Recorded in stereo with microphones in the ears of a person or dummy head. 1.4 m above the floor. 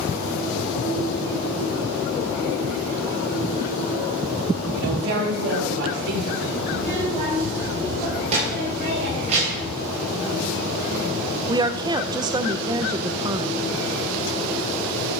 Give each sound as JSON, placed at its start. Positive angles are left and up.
{"t": 4.7, "sound": "a woman speaking", "side_deg": -60, "distance_m": 2.5}
{"t": 6.7, "sound": "a child speaking", "side_deg": -35, "distance_m": 4.0}
{"t": 11.5, "sound": "a woman speaking", "side_deg": -20, "distance_m": 0.7}